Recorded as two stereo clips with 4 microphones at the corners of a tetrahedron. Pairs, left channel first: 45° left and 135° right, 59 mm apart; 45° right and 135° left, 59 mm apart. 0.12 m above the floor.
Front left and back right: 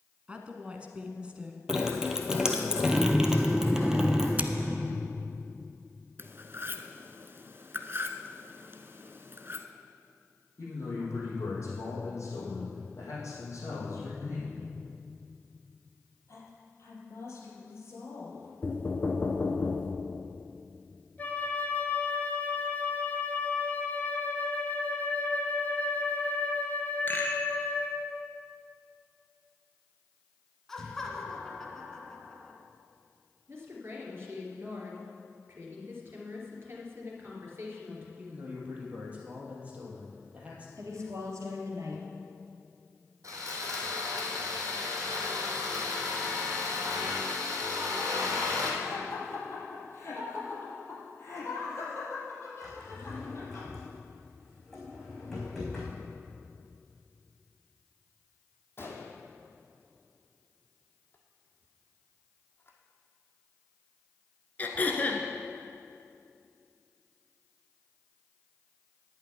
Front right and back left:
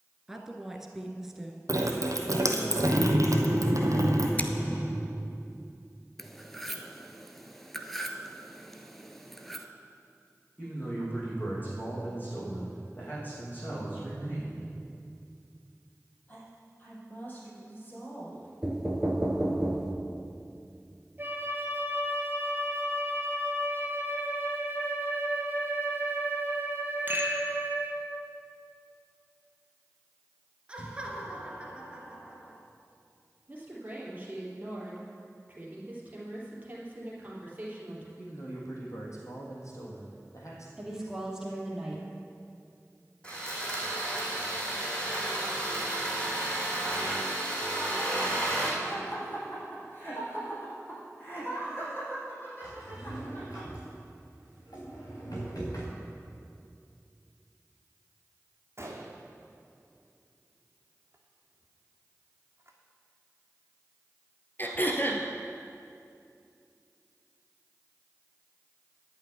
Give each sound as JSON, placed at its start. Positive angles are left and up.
{"t": 0.3, "sound": "a woman speaking", "azimuth_deg": -155, "distance_m": 1.1}
{"t": 1.7, "sound": "dripping", "azimuth_deg": 145, "distance_m": 1.3}
{"t": 4.4, "sound": "scissors", "azimuth_deg": -85, "distance_m": 0.6}
{"t": 6.2, "sound": "cutlery clinking", "azimuth_deg": -130, "distance_m": 0.8}
{"t": 10.6, "sound": "a man speaking", "azimuth_deg": 15, "distance_m": 5.0}
{"t": 16.3, "sound": "a woman speaking", "azimuth_deg": 10, "distance_m": 4.0}
{"t": 18.6, "sound": "knocking", "azimuth_deg": 65, "distance_m": 1.1}
{"t": 21.2, "sound": "a flute", "azimuth_deg": 95, "distance_m": 1.5}
{"t": 27.1, "sound": "a rattle", "azimuth_deg": 90, "distance_m": 1.5}
{"t": 30.7, "sound": "laughter", "azimuth_deg": 110, "distance_m": 1.5}
{"t": 33.5, "sound": "a woman speaking", "azimuth_deg": -170, "distance_m": 3.0}
{"t": 38.2, "sound": "a man speaking", "azimuth_deg": -70, "distance_m": 3.0}
{"t": 40.8, "sound": "a woman speaking", "azimuth_deg": -145, "distance_m": 3.0}
{"t": 43.2, "sound": "sawing", "azimuth_deg": -115, "distance_m": 4.0}
{"t": 48.8, "sound": "laughter", "azimuth_deg": 5, "distance_m": 4.5}
{"t": 52.6, "sound": "a drawer", "azimuth_deg": -35, "distance_m": 4.5}
{"t": 58.8, "sound": "a gunshot", "azimuth_deg": 90, "distance_m": 1.8}
{"t": 64.6, "sound": "throat clearing", "azimuth_deg": -5, "distance_m": 1.2}